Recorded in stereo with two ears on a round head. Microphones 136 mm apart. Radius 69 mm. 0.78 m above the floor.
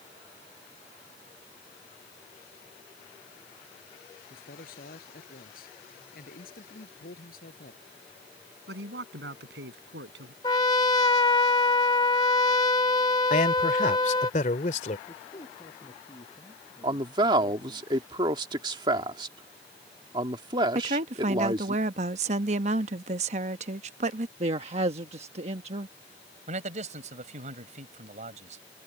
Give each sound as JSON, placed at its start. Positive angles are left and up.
{"t": 4.3, "sound": "a man speaking", "side_deg": 65}
{"t": 8.7, "sound": "a man speaking", "side_deg": -85}
{"t": 10.4, "sound": "a trumpet", "side_deg": 25}
{"t": 13.3, "sound": "a man speaking", "side_deg": 50}
{"t": 15.1, "sound": "a man speaking", "side_deg": 35}
{"t": 16.8, "sound": "a man speaking", "side_deg": -30}
{"t": 20.8, "sound": "a woman speaking", "side_deg": -45}
{"t": 24.4, "sound": "a man speaking", "side_deg": -45}
{"t": 26.5, "sound": "a man speaking", "side_deg": -50}